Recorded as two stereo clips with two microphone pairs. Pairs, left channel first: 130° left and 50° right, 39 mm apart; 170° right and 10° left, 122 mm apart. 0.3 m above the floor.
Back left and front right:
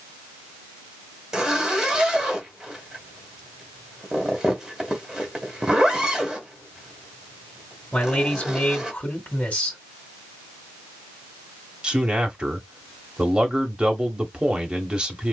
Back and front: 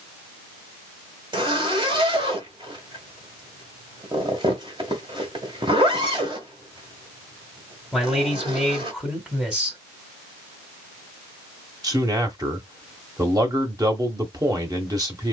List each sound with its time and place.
1.3 s a zipper: 20° left, 1.9 m
7.9 s a man speaking: 90° left, 1.7 m
11.8 s a man speaking: 5° right, 1.3 m